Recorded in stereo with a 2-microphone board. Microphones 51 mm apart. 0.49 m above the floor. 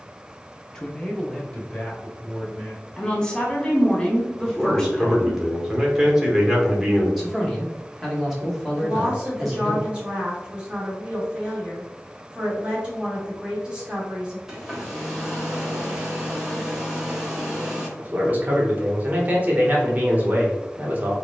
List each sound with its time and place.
0.7 s a man speaking: 15° left (ahead or behind), 0.7 m
3.0 s a woman speaking: 15° left (ahead or behind), 1.4 m
4.4 s a man speaking: 10° right (ahead or behind), 1.3 m
7.2 s a man speaking: centre (ahead or behind), 1.2 m
8.8 s a woman speaking: 15° right (ahead or behind), 1.5 m
14.5 s a hair dryer: 5° right (ahead or behind), 1.2 m
18.0 s a man speaking: 30° right (ahead or behind), 1.1 m